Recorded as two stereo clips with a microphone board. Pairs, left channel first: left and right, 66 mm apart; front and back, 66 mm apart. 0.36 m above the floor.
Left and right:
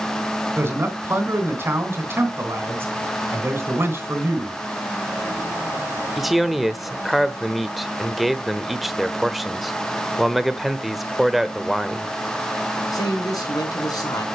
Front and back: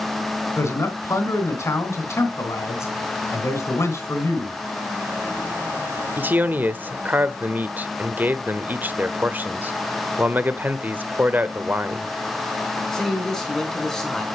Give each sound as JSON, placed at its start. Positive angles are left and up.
{"t": 0.6, "sound": "a man speaking", "azimuth_deg": -40, "distance_m": 3.0}
{"t": 6.2, "sound": "a man speaking", "azimuth_deg": -175, "distance_m": 0.9}
{"t": 12.9, "sound": "a man speaking", "azimuth_deg": 80, "distance_m": 4.0}